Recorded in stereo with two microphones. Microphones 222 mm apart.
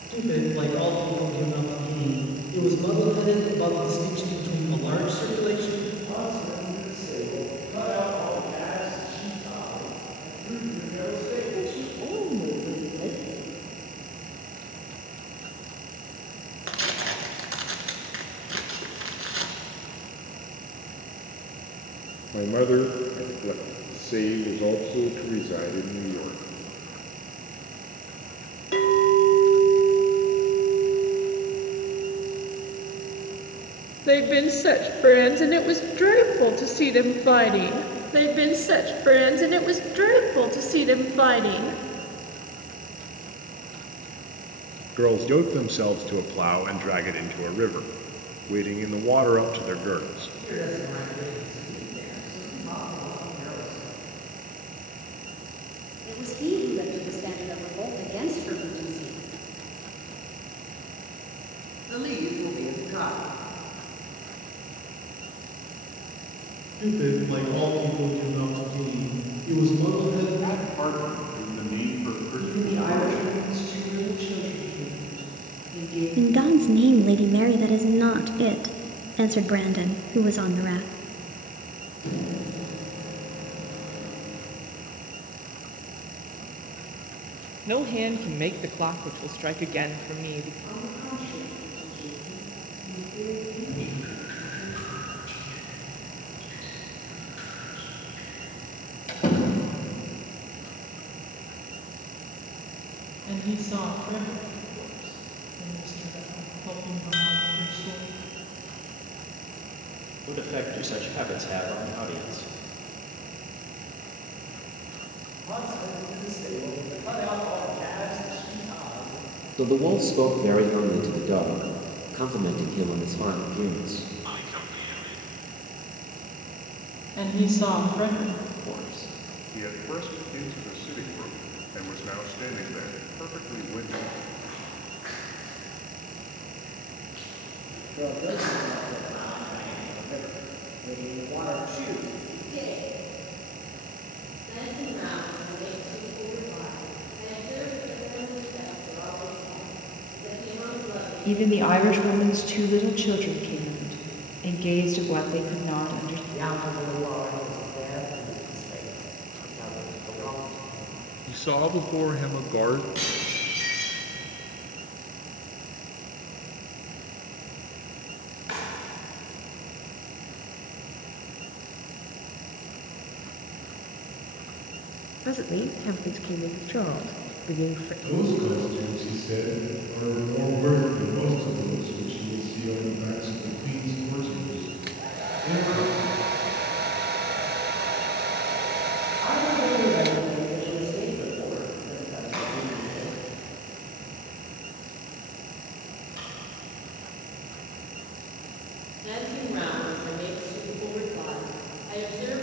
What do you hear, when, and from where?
0.1 s a man speaking: 60° left (ahead or behind), 5 m
6.0 s a man speaking: 50° right (ahead or behind), 7.5 m
11.5 s a woman speaking: 25° right (ahead or behind), 1.7 m
16.7 s tearing paper: 75° right (ahead or behind), 1.1 m
22.3 s a man speaking: 45° left (ahead or behind), 0.8 m
28.7 s a clink: 65° left (ahead or behind), 1.7 m
34.1 s a woman speaking: 50° left (ahead or behind), 0.8 m
38.1 s a woman speaking: 70° right (ahead or behind), 0.9 m
45.0 s a man speaking: 60° right (ahead or behind), 0.7 m
50.4 s a man speaking: 40° right (ahead or behind), 6 m
56.0 s a woman speaking: 15° right (ahead or behind), 3 m
61.9 s a woman speaking: 70° right (ahead or behind), 2.5 m
66.8 s a man speaking: 65° right (ahead or behind), 3.5 m
70.4 s a man speaking: 25° left (ahead or behind), 2.5 m
72.4 s a woman speaking: 45° right (ahead or behind), 7.5 m
76.2 s a woman speaking: 60° right (ahead or behind), 0.7 m
82.0 s a microwave: 85° left, 3 m
87.7 s a woman speaking: 40° right (ahead or behind), 0.6 m
90.6 s a woman speaking: 85° right, 6 m
93.7 s dripping: 55° left (ahead or behind), 5.5 m
99.1 s a door slam: 35° left (ahead or behind), 2 m
103.3 s a woman speaking: 25° right (ahead or behind), 2.0 m
107.1 s a chime: 85° left, 0.9 m
110.3 s a man speaking: 30° right (ahead or behind), 2.0 m
115.5 s a man speaking: 15° right (ahead or behind), 6 m
119.6 s a man speaking: 40° right (ahead or behind), 1.6 m
124.2 s whispering: 20° right (ahead or behind), 0.8 m
127.2 s a woman speaking: 20° left (ahead or behind), 2 m
129.5 s a man speaking: 20° left (ahead or behind), 1.9 m
133.9 s footsteps: 65° right (ahead or behind), 5.5 m; by 138.7 s 80° right, 9.5 m
137.9 s a man speaking: 60° right (ahead or behind), 2.5 m
141.7 s a man speaking: 75° right (ahead or behind), 3 m
144.5 s a woman speaking: 45° right (ahead or behind), 4 m
151.2 s a woman speaking: 35° left (ahead or behind), 1.5 m
156.3 s a woman speaking: 5° left (ahead or behind), 5 m
161.3 s a man speaking: 60° left (ahead or behind), 0.7 m
162.9 s dishes clattering: 80° right, 6 m
168.5 s a drawer: 70° right (ahead or behind), 5 m
175.2 s a woman speaking: 65° left (ahead or behind), 0.8 m
178.0 s a man speaking: 75° right (ahead or behind), 5.5 m
184.8 s a hair dryer: 50° right (ahead or behind), 0.5 m
189.2 s a woman speaking: 30° right (ahead or behind), 7.5 m
192.3 s a crack: 50° right (ahead or behind), 6 m
199.0 s a woman speaking: 35° right (ahead or behind), 4.5 m